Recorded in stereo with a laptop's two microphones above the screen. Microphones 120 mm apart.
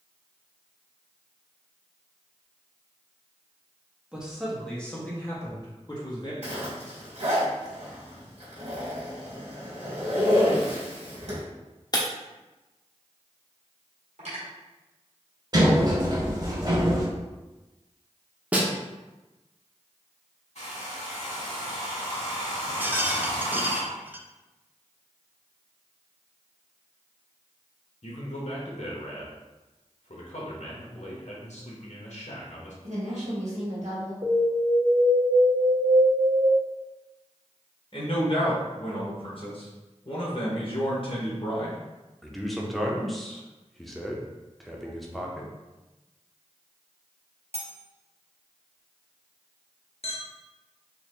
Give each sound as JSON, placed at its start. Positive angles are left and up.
{"t": 4.1, "sound": "a man speaking", "side_deg": -10, "distance_m": 1.4}
{"t": 6.4, "sound": "a zipper", "side_deg": -75, "distance_m": 1.9}
{"t": 11.9, "sound": "breaking glass", "side_deg": 35, "distance_m": 0.7}
{"t": 14.2, "sound": "cutlery clinking", "side_deg": -70, "distance_m": 1.5}
{"t": 15.5, "sound": "a sliding door", "side_deg": -35, "distance_m": 1.7}
{"t": 18.5, "sound": "a snare drum", "side_deg": -10, "distance_m": 0.8}
{"t": 20.6, "sound": "a hair dryer", "side_deg": 65, "distance_m": 1.8}
{"t": 22.8, "sound": "a rattle", "side_deg": -15, "distance_m": 0.5}
{"t": 28.0, "sound": "a man speaking", "side_deg": 75, "distance_m": 0.9}
{"t": 32.8, "sound": "a woman speaking", "side_deg": -75, "distance_m": 1.8}
{"t": 34.2, "sound": "an alarm", "side_deg": -50, "distance_m": 1.5}
{"t": 37.9, "sound": "a man speaking", "side_deg": 50, "distance_m": 1.0}
{"t": 42.2, "sound": "a man speaking", "side_deg": 0, "distance_m": 0.5}
{"t": 47.5, "sound": "cutlery clinking", "side_deg": -60, "distance_m": 0.5}
{"t": 50.0, "sound": "a clink", "side_deg": 60, "distance_m": 1.0}